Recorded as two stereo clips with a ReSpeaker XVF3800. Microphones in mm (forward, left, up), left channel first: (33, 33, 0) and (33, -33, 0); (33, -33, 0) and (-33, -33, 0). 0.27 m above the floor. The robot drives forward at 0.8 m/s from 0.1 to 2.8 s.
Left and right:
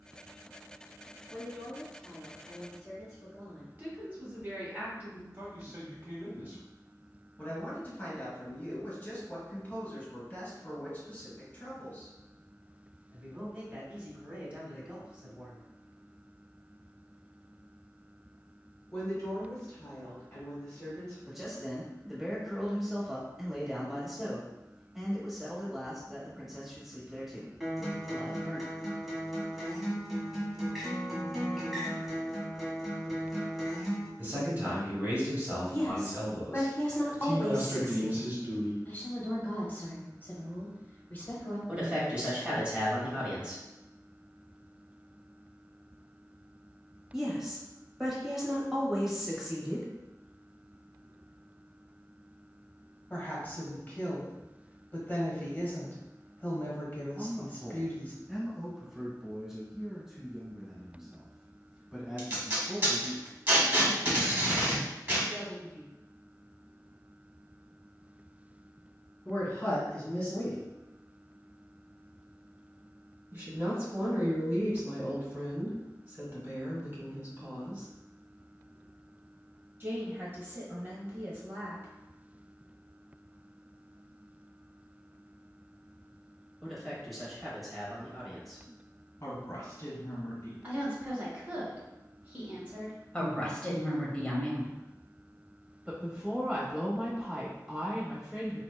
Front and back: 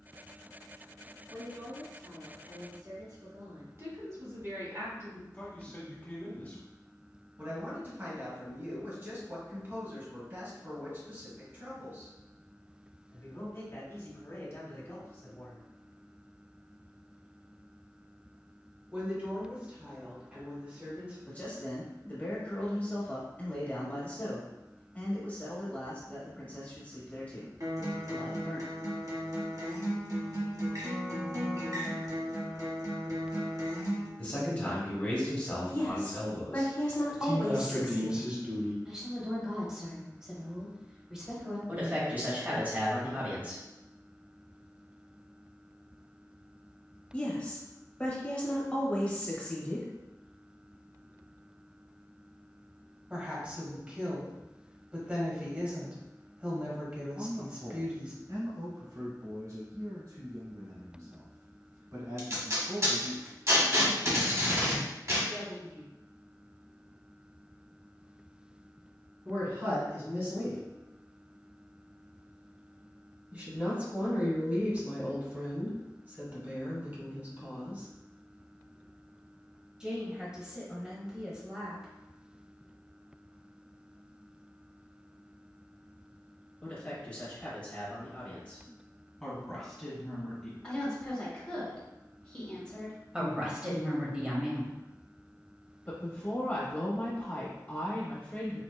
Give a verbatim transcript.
When the door was silent and the servants were gone, Dickens was a very active. Thought you said you came in this week. What I wanted to find out from you was just what composers were best for which specific troubles. And we won't make that easy parade down to the Gulf, said Warner. When the door was tiled and when the servants... But just then, the bear curled himself up and lay down by the stove, and it was settled at last that the princess should sleep there too. The light burned. The second time he raised himself yes, on his elbows. But he has not always Tea-master succeeded. Needs his duty. I shall adore God, sir, said Raoul. Respect for... What effect do such habits have on the audience? Yes, but he has not always succeeded. Perhaps he'll be killed, but then if he isn't, he'll never give us on the these whole, beauties. M O preferred boys a year or two younger than himself, but as he grew older, he... W. The word hut is misleading. You should not squander your leaves, my old friend, said the bear, licking his paws. Jane had to sit on Anthea's lap. What effect do such habits have on the audience? Arrested, murmured the... I don't suppose I could, he answered. Arrested, murmured the young man. But before I blow my pipe, I and my friend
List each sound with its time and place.
1.3 s a woman speaking: 175° right, 1.7 m; by 3.7 s straight behind, 2.5 m
3.8 s a woman speaking: 150° right, 1.8 m
5.3 s a man speaking: 45° right, 1.1 m
7.4 s a man speaking: 145° left, 1.7 m
13.1 s a man speaking: 25° right, 1.3 m
18.9 s a woman speaking: 145° left, 1.1 m
21.3 s a man speaking: 5° right, 1.2 m
27.6 s a guitar: 175° right, 1.3 m
34.2 s a man speaking: 50° right, 1.6 m
35.7 s a woman speaking: 45° left, 1.5 m
37.1 s a man speaking: 110° right, 1.2 m
38.9 s a woman speaking: 110° left, 1.1 m
41.7 s a man speaking: 145° right, 1.1 m
47.1 s a woman speaking: 15° right, 0.9 m
53.1 s a woman speaking: 125° left, 1.0 m
57.1 s a man speaking: 170° right, 1.9 m
62.2 s tape being pulled: 145° right, 1.2 m
65.3 s a woman speaking: 155° left, 1.4 m
69.2 s a man speaking: 155° left, 2.0 m
73.3 s a woman speaking: 135° right, 1.9 m
79.8 s a woman speaking: 105° right, 1.4 m
86.6 s a man speaking: 5° left, 1.0 m
89.2 s a woman speaking: 80° left, 1.2 m
90.6 s a woman speaking: 60° right, 1.1 m
93.1 s a woman speaking: 140° left, 0.9 m
95.9 s a woman speaking: 5° right, 1.1 m